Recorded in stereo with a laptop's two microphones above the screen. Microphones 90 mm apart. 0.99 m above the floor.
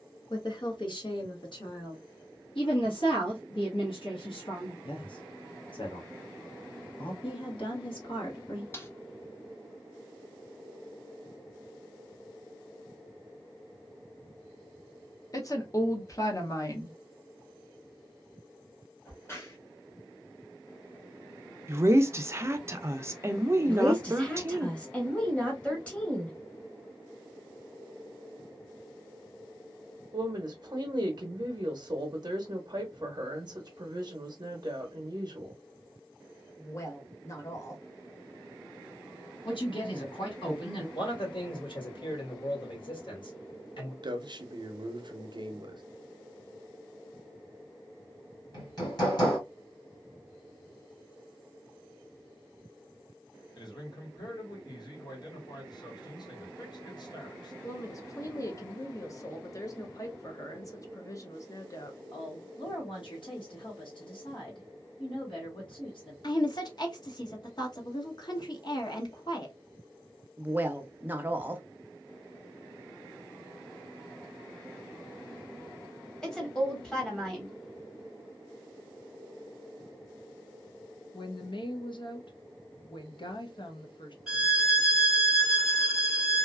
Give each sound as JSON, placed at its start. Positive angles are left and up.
{"t": 0.3, "sound": "a woman speaking", "side_deg": 55, "distance_m": 1.0}
{"t": 2.5, "sound": "a woman speaking", "side_deg": 75, "distance_m": 1.1}
{"t": 4.8, "sound": "a man speaking", "side_deg": 70, "distance_m": 1.2}
{"t": 7.2, "sound": "a woman speaking", "side_deg": 70, "distance_m": 1.3}
{"t": 8.7, "sound": "a snare drum", "side_deg": 25, "distance_m": 0.7}
{"t": 15.3, "sound": "a woman speaking", "side_deg": 40, "distance_m": 0.8}
{"t": 19.1, "sound": "a crack", "side_deg": 30, "distance_m": 1.1}
{"t": 21.7, "sound": "a woman speaking", "side_deg": -30, "distance_m": 0.5}
{"t": 23.7, "sound": "a woman speaking", "side_deg": 15, "distance_m": 1.1}
{"t": 30.1, "sound": "a woman speaking", "side_deg": -45, "distance_m": 0.8}
{"t": 36.6, "sound": "a woman speaking", "side_deg": 30, "distance_m": 1.2}
{"t": 39.5, "sound": "a man speaking", "side_deg": 65, "distance_m": 2.0}
{"t": 40.9, "sound": "a man speaking", "side_deg": 65, "distance_m": 1.6}
{"t": 44.0, "sound": "a man speaking", "side_deg": -55, "distance_m": 0.6}
{"t": 48.5, "sound": "hammering", "side_deg": 50, "distance_m": 1.8}
{"t": 53.5, "sound": "a man speaking", "side_deg": 50, "distance_m": 1.4}
{"t": 57.6, "sound": "a woman speaking", "side_deg": 40, "distance_m": 0.6}
{"t": 62.1, "sound": "a woman speaking", "side_deg": 65, "distance_m": 1.4}
{"t": 66.2, "sound": "a woman speaking", "side_deg": 50, "distance_m": 1.0}
{"t": 70.4, "sound": "a woman speaking", "side_deg": -20, "distance_m": 0.7}
{"t": 76.2, "sound": "a woman speaking", "side_deg": 5, "distance_m": 1.1}
{"t": 81.1, "sound": "a woman speaking", "side_deg": 60, "distance_m": 0.7}
{"t": 84.3, "sound": "a violin", "side_deg": -10, "distance_m": 0.9}